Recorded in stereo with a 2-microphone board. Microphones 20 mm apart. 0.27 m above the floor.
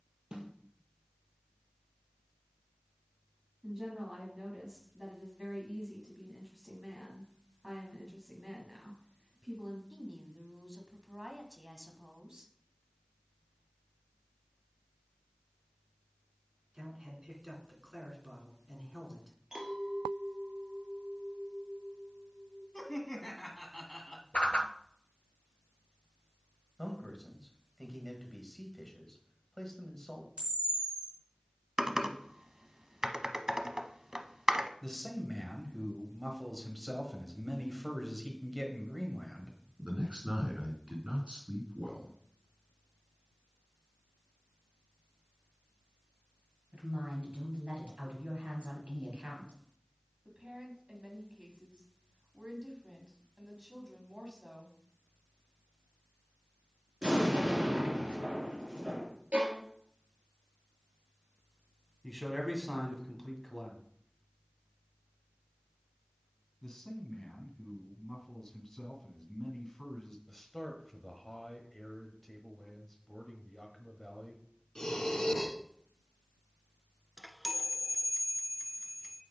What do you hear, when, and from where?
0.3 s a snare drum: 55° right (ahead or behind), 3 m
3.6 s a woman speaking: 30° right (ahead or behind), 1.7 m
9.9 s a woman speaking: 35° right (ahead or behind), 1.5 m
16.7 s a man speaking: 35° right (ahead or behind), 3 m
19.5 s a clink: 35° right (ahead or behind), 3 m
22.7 s laughter: 35° left (ahead or behind), 1.7 m
24.3 s a whoosh: 65° left (ahead or behind), 0.8 m
26.8 s a man speaking: 20° left (ahead or behind), 1.6 m
30.4 s a camera shutter: 65° right (ahead or behind), 3.5 m
31.8 s typing on a keyboard: 30° right (ahead or behind), 0.8 m
34.8 s a man speaking: 15° left (ahead or behind), 1.6 m
39.8 s a man speaking: 60° right (ahead or behind), 3.5 m
46.7 s a woman speaking: 75° right (ahead or behind), 5 m
50.2 s a woman speaking: 45° right (ahead or behind), 2 m
57.0 s an explosion: 55° right (ahead or behind), 4 m
59.3 s a violin: 75° right (ahead or behind), 3.5 m
62.0 s a man speaking: 15° left (ahead or behind), 2.0 m
66.6 s a man speaking: 15° left (ahead or behind), 1.9 m
70.3 s a man speaking: 10° left (ahead or behind), 1.0 m
74.8 s breathing: 30° left (ahead or behind), 2.5 m
77.2 s a chime: 20° right (ahead or behind), 0.6 m